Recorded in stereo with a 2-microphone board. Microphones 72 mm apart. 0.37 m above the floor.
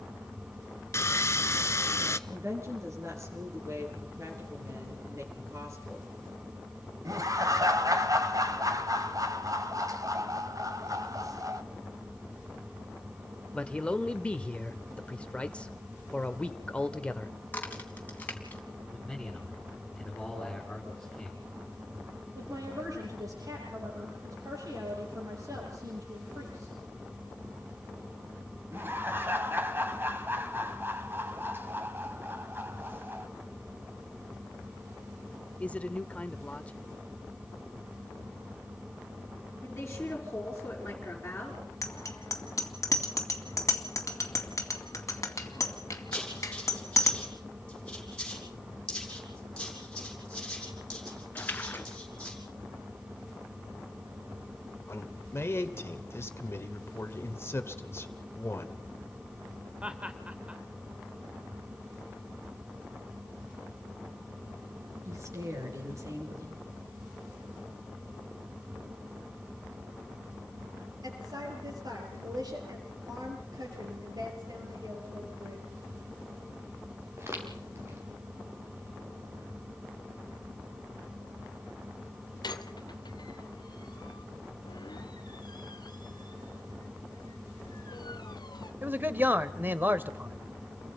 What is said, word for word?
Invention does not smooth the way for practical men and make it possible. But he'll only be here, the priest writes, for a week altogether. With many a number, and of all our Argos king. With my aversion to this cat, however, his partiality for myself seems to increase. Is it a new kind of logic? Did they shoot a hole so it might drop out? On May eighteenth, this committee reported in substance, one. He stared insanely. At the sight of this fire, militia and armed countrymen advanced down the hill toward the bridge. It was a good yarn, and they enlarged upon it.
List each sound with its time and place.
0.9 s sawing: 40° left (ahead or behind), 0.8 m
2.3 s a woman speaking: 40° right (ahead or behind), 6 m
7.0 s laughter: 50° right (ahead or behind), 2 m
13.5 s a man speaking: 15° left (ahead or behind), 1.1 m
17.5 s a crack: 20° left (ahead or behind), 3 m
18.9 s a man speaking: 10° left (ahead or behind), 5 m
22.4 s a woman speaking: 50° right (ahead or behind), 8.5 m
28.7 s laughter: 30° right (ahead or behind), 2.5 m
35.6 s a man speaking: 15° left (ahead or behind), 0.8 m
39.6 s a woman speaking: 20° left (ahead or behind), 5 m
41.8 s a bicycle bell: 45° left (ahead or behind), 2.5 m
46.1 s writing: 10° left (ahead or behind), 7.5 m
51.4 s a splash: 25° left (ahead or behind), 2 m
54.9 s a man speaking: 35° left (ahead or behind), 1.4 m
59.8 s laughter: 15° right (ahead or behind), 1.4 m
65.0 s a woman speaking: 45° right (ahead or behind), 6.5 m
71.0 s a woman speaking: 60° right (ahead or behind), 8 m
77.2 s footsteps: 35° right (ahead or behind), 6 m
82.4 s a squeak: 70° left (ahead or behind), 1.2 m
88.8 s a man speaking: 25° right (ahead or behind), 1.1 m